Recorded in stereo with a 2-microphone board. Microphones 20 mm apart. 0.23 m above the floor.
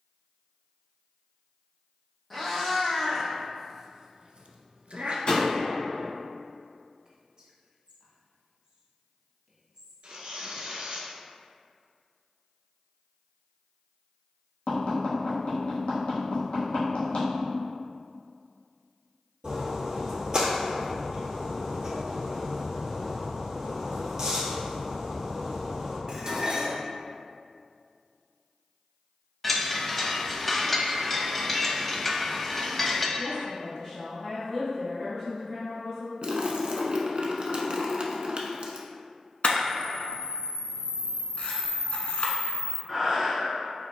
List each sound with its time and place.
2.3 s a cat meowing: 5° left (ahead or behind), 1.6 m; by 5.2 s 70° right (ahead or behind), 0.7 m
5.3 s a door slam: 50° left (ahead or behind), 1.8 m
7.0 s whispering: 35° right (ahead or behind), 1.2 m
10.0 s tearing paper: 60° right (ahead or behind), 1.0 m
14.7 s tapping: 60° left (ahead or behind), 1.8 m
19.4 s a splash: 35° right (ahead or behind), 1.6 m
26.1 s dishes clattering: 35° right (ahead or behind), 0.9 m
29.4 s a chime: 10° left (ahead or behind), 0.5 m
33.2 s a woman speaking: 20° left (ahead or behind), 2.0 m
36.2 s a splash: 50° right (ahead or behind), 0.5 m
39.4 s a camera shutter: 70° left (ahead or behind), 0.7 m
42.9 s breathing: 10° right (ahead or behind), 1.3 m